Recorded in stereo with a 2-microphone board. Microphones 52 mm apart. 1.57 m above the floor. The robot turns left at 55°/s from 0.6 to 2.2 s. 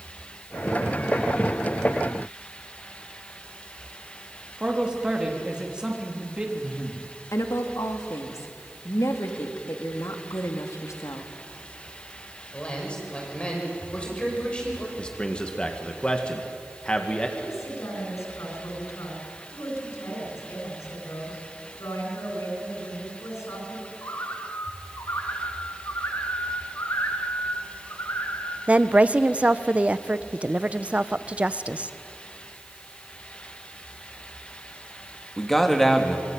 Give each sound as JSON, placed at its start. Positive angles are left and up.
{"t": 4.6, "sound": "a man speaking", "side_deg": -20, "distance_m": 3.0}
{"t": 7.3, "sound": "a woman speaking", "side_deg": 80, "distance_m": 2.5}
{"t": 12.5, "sound": "a man speaking", "side_deg": 20, "distance_m": 6.5}
{"t": 15.0, "sound": "a man speaking", "side_deg": 15, "distance_m": 2.0}
{"t": 17.4, "sound": "a woman speaking", "side_deg": 70, "distance_m": 9.0}
{"t": 24.0, "sound": "a bird", "side_deg": 75, "distance_m": 3.0}
{"t": 28.7, "sound": "a woman speaking", "side_deg": -25, "distance_m": 0.8}
{"t": 35.4, "sound": "a man speaking", "side_deg": 5, "distance_m": 2.5}